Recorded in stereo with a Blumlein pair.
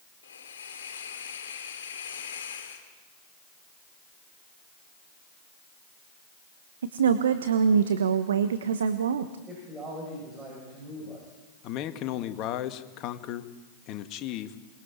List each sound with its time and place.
0.2 s a hiss: 65° left, 3.5 m
6.8 s a woman speaking: 65° right, 1.1 m
9.5 s a man speaking: 10° right, 9 m
11.6 s a man speaking: 40° left, 1.8 m